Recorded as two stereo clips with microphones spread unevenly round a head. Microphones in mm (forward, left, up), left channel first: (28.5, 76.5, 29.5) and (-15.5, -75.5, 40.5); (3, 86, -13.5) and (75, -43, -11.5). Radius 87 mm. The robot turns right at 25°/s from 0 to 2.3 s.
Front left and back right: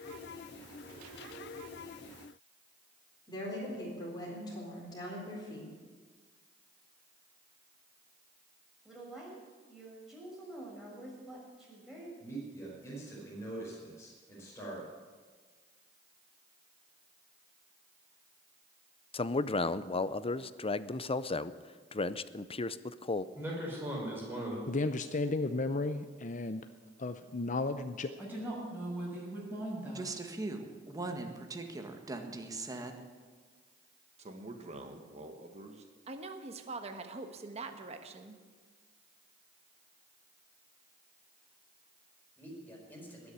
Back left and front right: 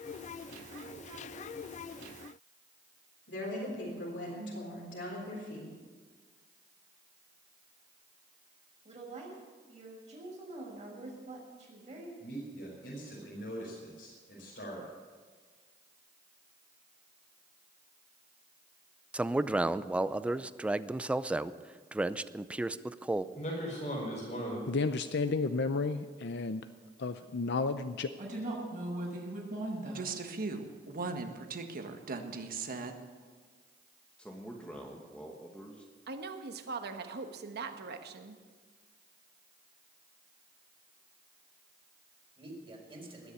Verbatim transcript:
There lay the paper wet and torn down at their feet. Little wife, your jewels alone are worth what to very... Mitya instantly noticed this and started. Some were drowned, while others dragged themselves out, drenched and pierced with coal. Neckarsulm is one of the... The understanding of memory and of knowledge... I do not know whether you would mind that. Just a few. One in particular, Dundee said. Some were drowned, while others... I know his father had hopes in that direction. Mitya instantly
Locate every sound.
3.3 s a woman speaking: 140° left, 4 m
8.8 s a woman speaking: 20° right, 6.5 m
12.2 s a man speaking: 150° left, 5 m
19.1 s a man speaking: 20° left, 0.6 m
23.4 s a man speaking: 175° left, 5.5 m
24.7 s a man speaking: 120° left, 0.5 m
28.2 s a woman speaking: 25° right, 7 m
29.9 s a woman speaking: 35° right, 1.7 m
34.2 s a man speaking: 155° right, 1.9 m
36.1 s a woman speaking: 55° right, 1.3 m
42.4 s a man speaking: 5° right, 4.5 m